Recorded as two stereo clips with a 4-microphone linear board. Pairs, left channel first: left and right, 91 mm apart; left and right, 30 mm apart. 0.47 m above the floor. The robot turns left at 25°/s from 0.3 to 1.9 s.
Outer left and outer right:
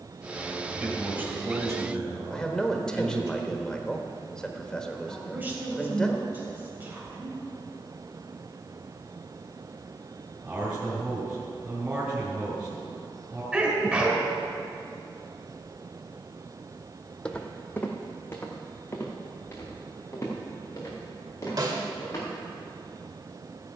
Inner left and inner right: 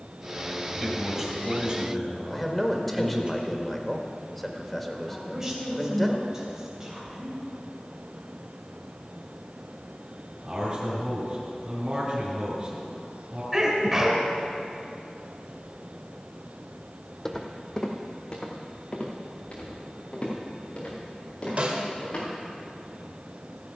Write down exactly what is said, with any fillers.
It was crazy. "I have no intention, my good Michael," said Professor Lucifer. "Then didn't..." Ours the host, the marching host.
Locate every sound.
0.8 s a man speaking: 10° right (ahead or behind), 2.5 m; by 3.3 s 35° right (ahead or behind), 2.5 m
2.3 s a man speaking: 10° left (ahead or behind), 1.3 m
5.1 s a woman speaking: 20° right (ahead or behind), 3 m
10.4 s a man speaking: 20° right (ahead or behind), 2.5 m
13.5 s a sneeze: 15° right (ahead or behind), 2.5 m
17.2 s footsteps: 10° left (ahead or behind), 1.0 m; by 22.2 s 35° left (ahead or behind), 5 m
21.6 s a snare drum: 45° right (ahead or behind), 1.5 m